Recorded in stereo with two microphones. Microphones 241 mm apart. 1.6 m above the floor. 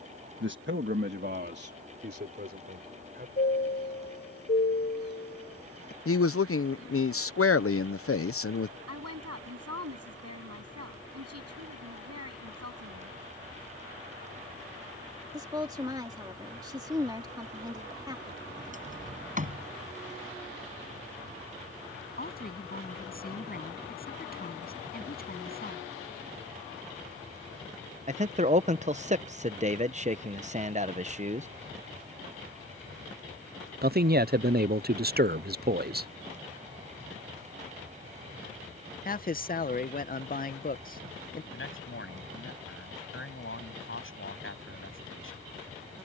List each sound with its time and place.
0.4 s a man speaking: 50° right (ahead or behind); by 3.3 s 40° right (ahead or behind)
3.4 s a chime: 40° left (ahead or behind)
6.0 s a man speaking: 65° left (ahead or behind)
8.9 s a woman speaking: 85° right
15.3 s a woman speaking: 15° right (ahead or behind)
18.5 s a sliding door: 30° right (ahead or behind)
22.2 s a woman speaking: 40° left (ahead or behind)
28.1 s a man speaking: 30° right (ahead or behind)
33.8 s a man speaking: 40° right (ahead or behind)
39.0 s a man speaking: 35° left (ahead or behind)
41.5 s a man speaking: 55° left (ahead or behind)